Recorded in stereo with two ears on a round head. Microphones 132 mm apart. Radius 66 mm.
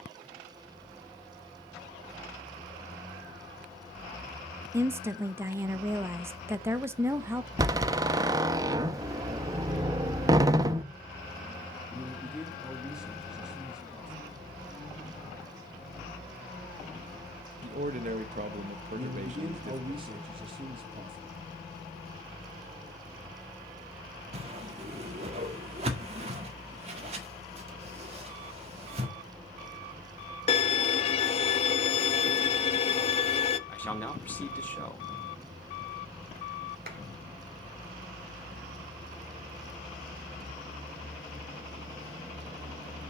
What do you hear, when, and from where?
4.7 s a woman speaking: 15° right (ahead or behind), 0.6 m
7.6 s a door slam: 25° right (ahead or behind), 0.5 m
11.9 s a man speaking: 5° right (ahead or behind), 1.8 m
17.6 s a man speaking: 50° right (ahead or behind), 0.9 m
18.9 s a man speaking: 35° right (ahead or behind), 2 m
24.3 s a whoosh: 45° right (ahead or behind), 1.9 m
30.5 s a violin: 40° left (ahead or behind), 0.7 m
33.7 s a man speaking: 10° left (ahead or behind), 1.4 m
36.9 s a clap: 70° right (ahead or behind), 2.5 m